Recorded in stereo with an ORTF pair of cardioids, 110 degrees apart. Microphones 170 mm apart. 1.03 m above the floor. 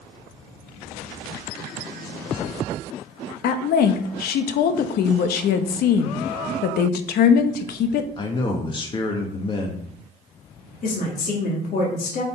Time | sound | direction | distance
3.4 | a woman speaking | 65° left | 1.0 m
8.2 | a man speaking | 30° left | 1.4 m
10.8 | a woman speaking | 55° left | 2 m